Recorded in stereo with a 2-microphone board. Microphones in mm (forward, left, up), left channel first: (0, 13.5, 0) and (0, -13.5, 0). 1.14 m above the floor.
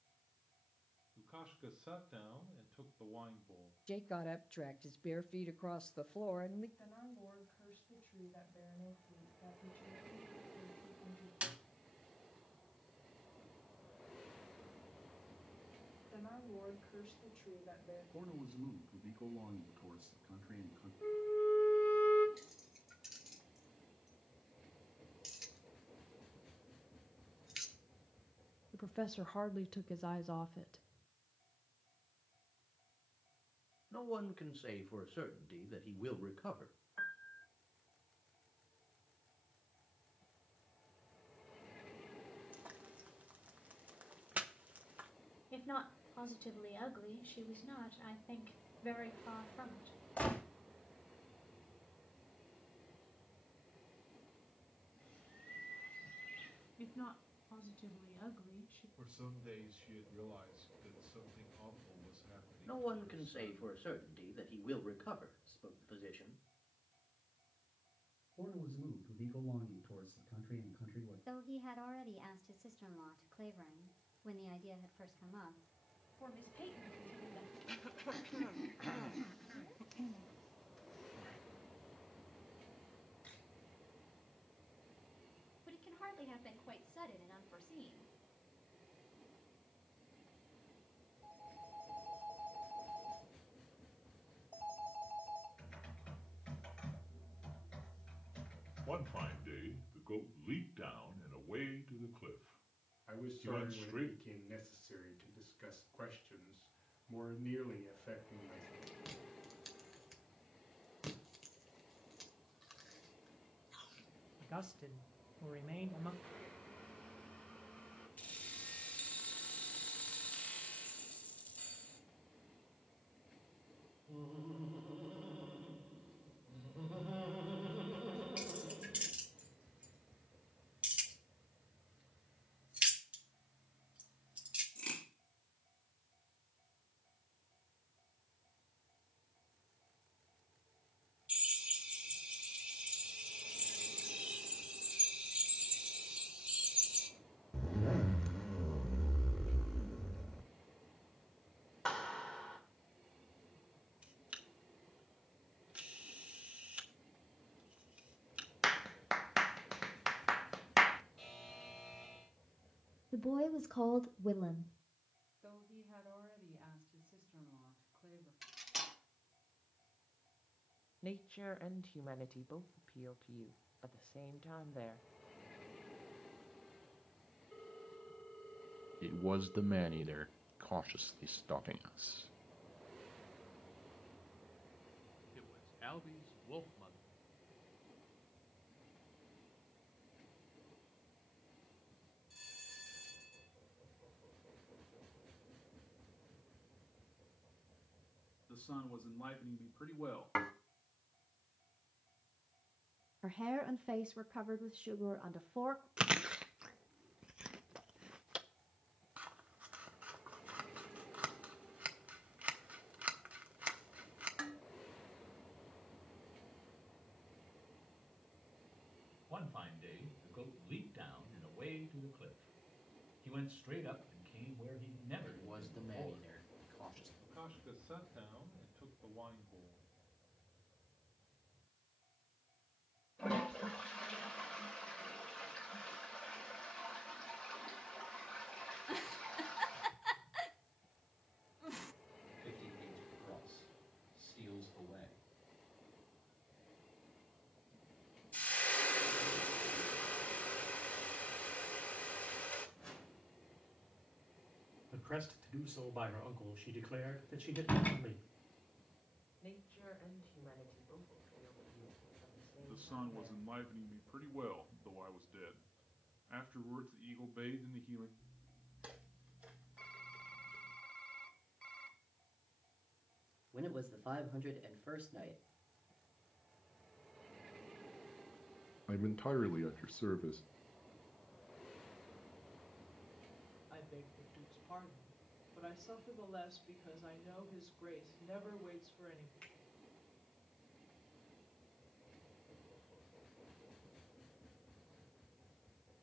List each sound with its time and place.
1.2 s a man speaking: 30° right (ahead or behind), 1.3 m
3.9 s a woman speaking: 25° left (ahead or behind), 0.6 m
6.8 s a woman speaking: 70° left (ahead or behind), 4.5 m
11.4 s a snare drum: 60° right (ahead or behind), 1.7 m
16.1 s a woman speaking: 30° left (ahead or behind), 3.5 m
18.1 s a man speaking: 70° right (ahead or behind), 2 m
21.0 s a flute: 65° left (ahead or behind), 2.5 m
22.4 s keys jangling: 10° right (ahead or behind), 1.7 m
28.7 s a woman speaking: 20° left (ahead or behind), 0.5 m
33.9 s a man speaking: 25° left (ahead or behind), 1.2 m
37.0 s a piano: 70° left (ahead or behind), 0.5 m
42.5 s frying: 70° right (ahead or behind), 1.0 m
45.5 s a woman speaking: 75° left (ahead or behind), 2 m
50.2 s a gunshot: 65° left (ahead or behind), 2.5 m
55.0 s a bird: 45° left (ahead or behind), 6 m
56.8 s a woman speaking: 70° left (ahead or behind), 1.9 m
59.0 s a man speaking: 40° right (ahead or behind), 2.0 m
62.7 s a man speaking: 55° left (ahead or behind), 2.0 m
68.4 s a man speaking: 80° left, 4.5 m
71.3 s a woman speaking: 5° right (ahead or behind), 1.5 m
76.2 s a woman speaking: 85° left, 2.5 m
77.5 s throat clearing: 15° left (ahead or behind), 0.6 m
83.2 s a camera shutter: 55° left (ahead or behind), 5 m
85.7 s a woman speaking: 35° left (ahead or behind), 1.7 m
91.2 s a phone ringing: 70° right (ahead or behind), 3.5 m
95.6 s typing on a keyboard: 30° left (ahead or behind), 5 m
98.9 s a man speaking: 35° right (ahead or behind), 2.5 m
103.1 s a man speaking: 20° left (ahead or behind), 5.5 m
108.8 s chewing: centre (ahead or behind), 1.9 m
114.4 s a man speaking: 30° right (ahead or behind), 1.0 m
116.2 s a blender: 50° left (ahead or behind), 5 m
118.2 s keys jangling: 70° left (ahead or behind), 0.9 m
124.1 s laughter: 40° right (ahead or behind), 1.8 m
128.4 s keys jangling: 50° right (ahead or behind), 1.8 m
134.8 s a crack: 45° left (ahead or behind), 5.5 m
141.3 s a drill: 70° right (ahead or behind), 2.5 m
147.5 s a zipper: 15° left (ahead or behind), 0.9 m
151.8 s a clap: 20° left (ahead or behind), 2.5 m
154.0 s a camera shutter: 50° right (ahead or behind), 1.3 m
158.6 s a clap: 5° right (ahead or behind), 0.7 m
161.2 s a buzzer: 10° left (ahead or behind), 2.5 m
163.1 s a woman speaking: 15° left (ahead or behind), 0.6 m
165.4 s a woman speaking: 60° right (ahead or behind), 3 m
168.4 s cutlery clinking: 5° right (ahead or behind), 1.4 m
171.0 s a woman speaking: 40° left (ahead or behind), 0.7 m
177.5 s a ringtone: 70° left (ahead or behind), 2.5 m
179.0 s a man speaking: 65° right (ahead or behind), 0.5 m
185.3 s a man speaking: 50° left (ahead or behind), 0.8 m
192.3 s a bell: 5° left (ahead or behind), 3.5 m
198.5 s a man speaking: 70° left (ahead or behind), 1.6 m
200.3 s dishes clattering: 15° left (ahead or behind), 1.1 m
203.2 s a woman speaking: 40° right (ahead or behind), 0.6 m
206.0 s chewing: 35° right (ahead or behind), 0.5 m
209.2 s scissors: 60° right (ahead or behind), 0.9 m
214.4 s dishes clattering: 40° right (ahead or behind), 0.8 m
219.3 s a man speaking: 65° right (ahead or behind), 3.5 m
225.2 s a man speaking: 10° left (ahead or behind), 2.5 m
227.2 s a man speaking: 75° right (ahead or behind), 1.5 m
233.2 s a toilet flushing: 30° left (ahead or behind), 6 m
238.9 s a giggle: 10° right (ahead or behind), 0.5 m
242.4 s a man speaking: 40° left (ahead or behind), 6 m
248.3 s frying: 80° left, 1.8 m
252.8 s a whoosh: 30° left (ahead or behind), 4.5 m
254.9 s a man speaking: 60° right (ahead or behind), 3 m
257.6 s a door slam: 85° left, 2.5 m
259.4 s a woman speaking: 60° left (ahead or behind), 5 m
262.7 s a man speaking: 60° right (ahead or behind), 1.2 m
268.2 s footsteps: 60° right (ahead or behind), 2.5 m; by 270.8 s 45° right (ahead or behind), 1.6 m
269.8 s typing on a keyboard: 40° left (ahead or behind), 1.3 m
273.5 s a man speaking: 75° right (ahead or behind), 2 m
278.9 s a man speaking: 45° left (ahead or behind), 0.8 m
283.7 s a woman speaking: 5° left (ahead or behind), 3 m
289.4 s a finger snap: 35° left (ahead or behind), 4.5 m